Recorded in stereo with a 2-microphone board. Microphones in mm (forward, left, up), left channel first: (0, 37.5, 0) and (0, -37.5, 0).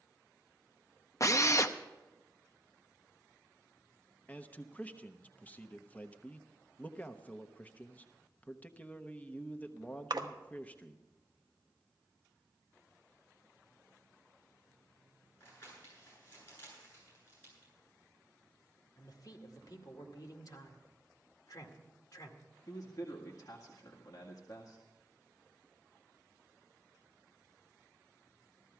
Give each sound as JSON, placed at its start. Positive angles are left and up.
{"t": 1.2, "sound": "a drill", "side_deg": 45, "distance_m": 0.7}
{"t": 4.3, "sound": "a man speaking", "side_deg": 20, "distance_m": 1.0}
{"t": 10.1, "sound": "a splash", "side_deg": -65, "distance_m": 1.1}
{"t": 15.4, "sound": "crumpling", "side_deg": 30, "distance_m": 9.5}
{"t": 19.0, "sound": "a man speaking", "side_deg": 55, "distance_m": 2.0}
{"t": 22.7, "sound": "a man speaking", "side_deg": 55, "distance_m": 1.9}